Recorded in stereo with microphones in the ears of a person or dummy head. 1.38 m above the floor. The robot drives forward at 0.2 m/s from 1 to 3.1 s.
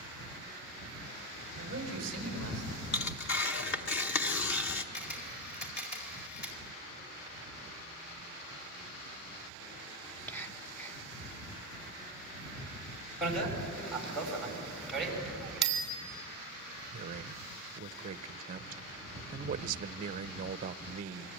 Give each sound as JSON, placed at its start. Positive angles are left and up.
{"t": 1.6, "sound": "a man speaking", "side_deg": -45, "distance_m": 5.5}
{"t": 2.9, "sound": "tearing paper", "side_deg": 70, "distance_m": 1.3}
{"t": 4.9, "sound": "a camera shutter", "side_deg": 55, "distance_m": 4.5}
{"t": 10.1, "sound": "whispering", "side_deg": 10, "distance_m": 1.0}
{"t": 13.2, "sound": "a bicycle bell", "side_deg": 0, "distance_m": 5.5}
{"t": 16.9, "sound": "a man speaking", "side_deg": -40, "distance_m": 0.7}